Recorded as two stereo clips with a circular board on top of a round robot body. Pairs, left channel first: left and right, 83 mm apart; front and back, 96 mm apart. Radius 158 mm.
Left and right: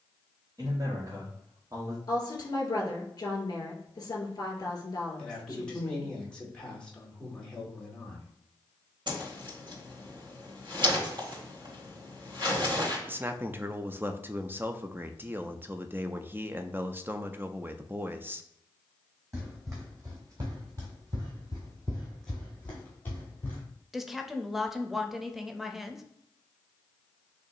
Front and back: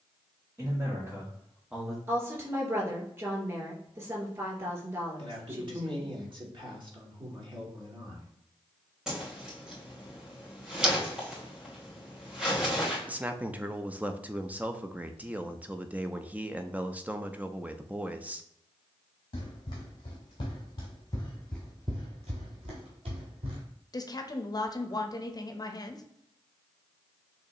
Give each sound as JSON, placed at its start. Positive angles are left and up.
{"t": 0.6, "sound": "a man speaking", "azimuth_deg": -125, "distance_m": 1.7}
{"t": 2.1, "sound": "a woman speaking", "azimuth_deg": 125, "distance_m": 2.5}
{"t": 5.2, "sound": "a man speaking", "azimuth_deg": 165, "distance_m": 2.0}
{"t": 9.1, "sound": "a whoosh", "azimuth_deg": -95, "distance_m": 2.5}
{"t": 13.1, "sound": "a man speaking", "azimuth_deg": -125, "distance_m": 0.6}
{"t": 19.3, "sound": "running footsteps", "azimuth_deg": -40, "distance_m": 1.8}
{"t": 23.9, "sound": "a woman speaking", "azimuth_deg": -5, "distance_m": 0.8}